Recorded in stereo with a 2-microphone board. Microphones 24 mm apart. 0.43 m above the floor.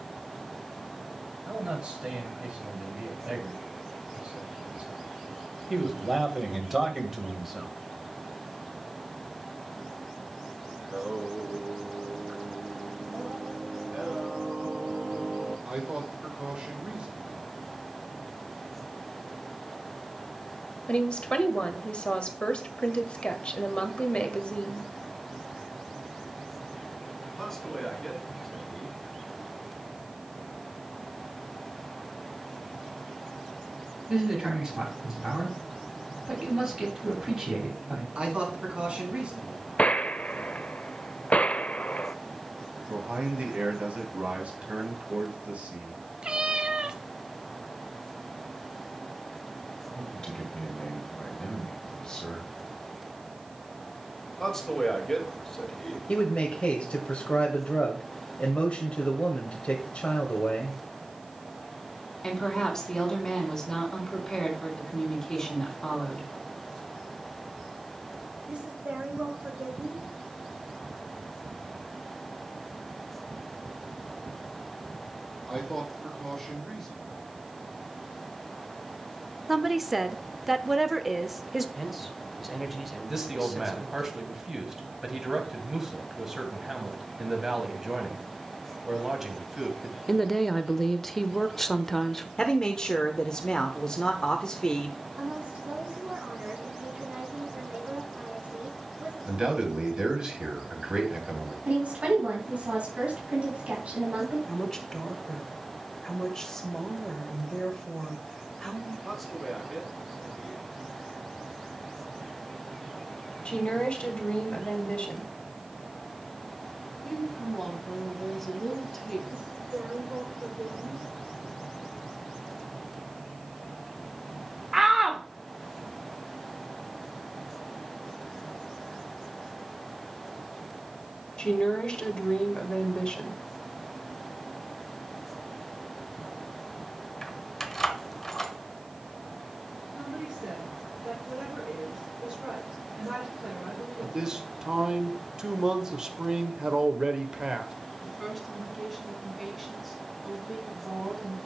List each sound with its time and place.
1.4 s a man speaking: 45° right (ahead or behind), 7.5 m
5.7 s a man speaking: 10° right (ahead or behind), 2 m
10.8 s singing: 50° right (ahead or behind), 4 m
15.7 s a man speaking: 45° right (ahead or behind), 1.9 m
20.9 s a woman speaking: 50° left (ahead or behind), 1.4 m
27.4 s a man speaking: 15° left (ahead or behind), 6.5 m
34.1 s a man speaking: 25° right (ahead or behind), 7 m
38.1 s a man speaking: 55° right (ahead or behind), 3.5 m
39.8 s a gunshot: 65° left (ahead or behind), 0.6 m
42.9 s a man speaking: 65° right (ahead or behind), 3 m
46.2 s a cat meowing: 35° right (ahead or behind), 0.7 m
50.0 s a man speaking: 35° left (ahead or behind), 1.9 m
54.4 s a man speaking: 20° left (ahead or behind), 2.5 m
56.1 s a man speaking: 50° left (ahead or behind), 1.6 m
62.2 s a woman speaking: 20° left (ahead or behind), 4 m
68.5 s a woman speaking: 55° right (ahead or behind), 6 m
75.5 s a man speaking: 5° left (ahead or behind), 6.5 m
79.5 s a woman speaking: 5° right (ahead or behind), 0.9 m
81.8 s a man speaking: centre (ahead or behind), 1.7 m
83.1 s a man speaking: 15° right (ahead or behind), 2.5 m
90.1 s a woman speaking: 15° left (ahead or behind), 0.9 m
92.4 s a man speaking: 30° left (ahead or behind), 1.0 m
95.2 s a woman speaking: 75° right (ahead or behind), 4 m
99.2 s a man speaking: 35° right (ahead or behind), 3 m
101.7 s a woman speaking: 65° right (ahead or behind), 3 m
104.5 s a woman speaking: 20° left (ahead or behind), 2 m
109.0 s a man speaking: centre (ahead or behind), 4 m
113.5 s a woman speaking: 50° left (ahead or behind), 3 m
117.0 s a woman speaking: 10° left (ahead or behind), 2 m
119.3 s a woman speaking: 45° right (ahead or behind), 5.5 m
124.7 s a shout: 10° right (ahead or behind), 1.0 m
131.4 s a woman speaking: 40° left (ahead or behind), 1.9 m
137.2 s keys jangling: 15° left (ahead or behind), 1.2 m
139.9 s a woman speaking: 55° right (ahead or behind), 6 m
144.0 s a man speaking: 25° right (ahead or behind), 1.4 m
148.0 s a woman speaking: centre (ahead or behind), 3.5 m